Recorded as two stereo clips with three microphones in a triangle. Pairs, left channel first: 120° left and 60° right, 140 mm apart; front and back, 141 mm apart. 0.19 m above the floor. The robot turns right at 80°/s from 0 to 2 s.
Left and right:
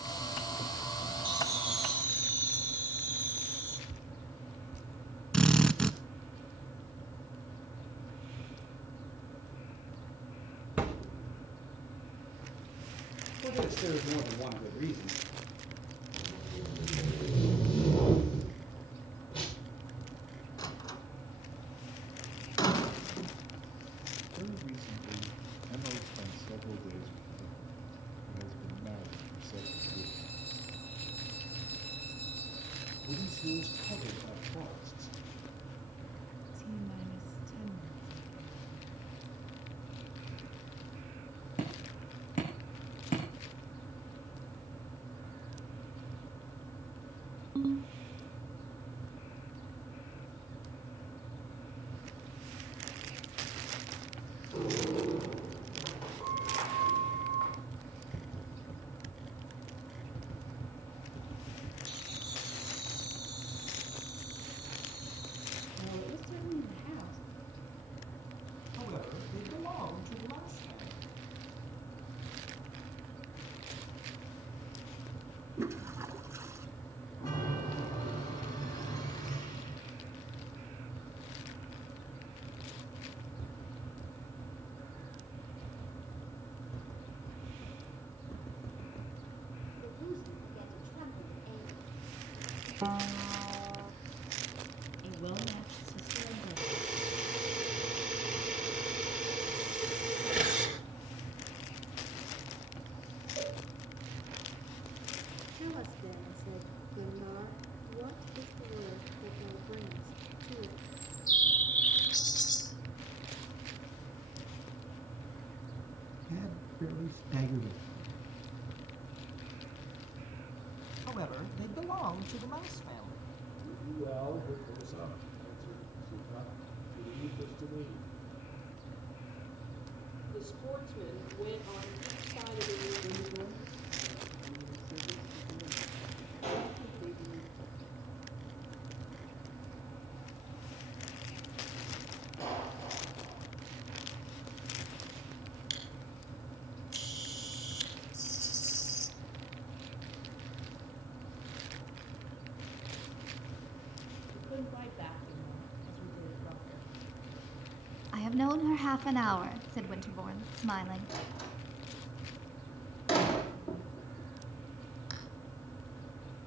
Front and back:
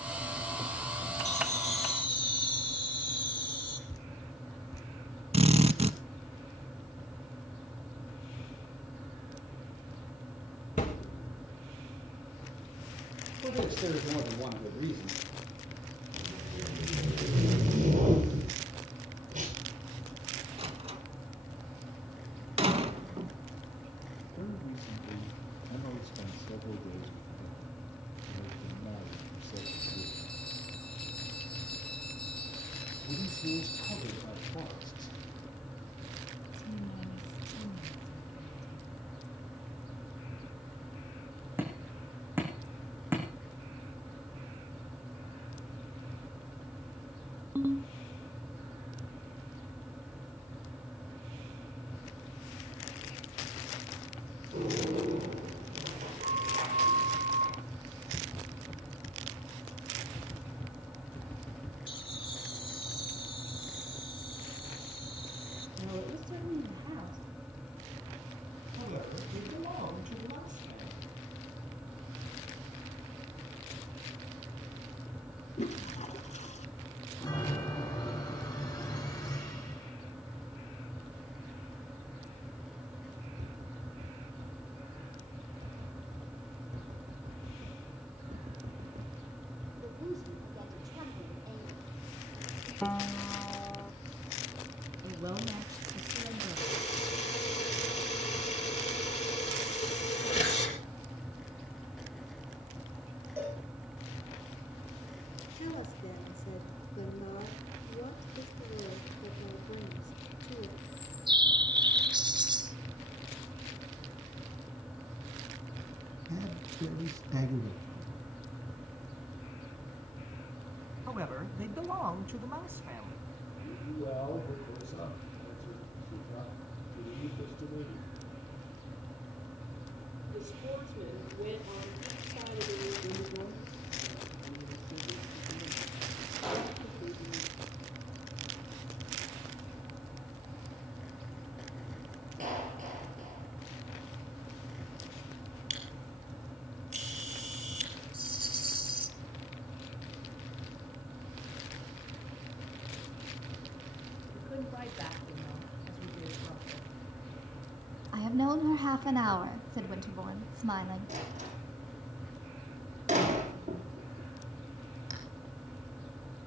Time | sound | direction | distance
1.2 | laughter | 15° right | 3 m
3.9 | dripping | 60° right | 1.0 m
5.3 | a drill | 160° right | 0.8 m
10.8 | a thud | 20° left | 2.5 m
13.4 | a man speaking | 130° left | 5 m
16.1 | tape being pulled | 170° left | 8 m
20.6 | a door slam | 170° left | 1.2 m
24.4 | a man speaking | 30° left | 5 m
29.6 | a bell | 85° left | 3 m
33.0 | a man speaking | 55° left | 5 m
36.5 | a woman speaking | 25° left | 4.5 m
41.6 | hammering | 105° left | 4.5 m
47.5 | a ringtone | 115° right | 0.6 m
54.5 | a sliding door | 170° left | 8 m
58.1 | tapping | 75° left | 3.5 m
61.9 | laughter | 25° right | 1.9 m
65.8 | a woman speaking | 125° left | 3.5 m
68.8 | a man speaking | 175° right | 5.5 m
75.6 | a toilet flushing | 5° left | 0.8 m
77.2 | a chime | 60° left | 9 m
83.4 | tapping | 165° left | 9.5 m
89.8 | a woman speaking | 120° left | 5.5 m
92.8 | a piano | 65° right | 0.8 m
95.0 | a woman speaking | 125° left | 2.5 m
96.6 | a buzzer | 25° left | 5 m
103.4 | a cowbell | 110° left | 8 m
105.5 | a woman speaking | 15° right | 2.5 m
110.8 | a bird | 130° left | 0.8 m
116.3 | a man speaking | 125° right | 1.7 m
121.1 | a man speaking | 125° left | 1.2 m
123.6 | a man speaking | 55° left | 5 m
130.3 | a woman speaking | 170° left | 5.5 m
133.0 | a woman speaking | straight ahead | 2.5 m
136.4 | a gunshot | 95° left | 6.5 m
142.4 | a clap | 175° right | 6.5 m
145.7 | a camera shutter | straight behind | 4 m
148.1 | a rattle | 135° left | 0.7 m
154.3 | a woman speaking | 95° left | 4 m
158.1 | a woman speaking | 150° right | 1.2 m
161.1 | a door slam | 165° left | 5.5 m